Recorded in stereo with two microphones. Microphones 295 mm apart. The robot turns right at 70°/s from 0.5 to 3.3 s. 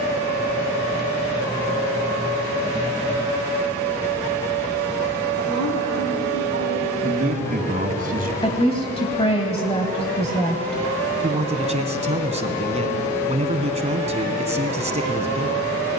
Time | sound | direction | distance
5.4 | a woman speaking | 65° left (ahead or behind) | 5 m
7.0 | a man speaking | 30° right (ahead or behind) | 2.5 m
8.4 | a woman speaking | 20° left (ahead or behind) | 1.3 m
11.2 | a man speaking | 20° right (ahead or behind) | 1.9 m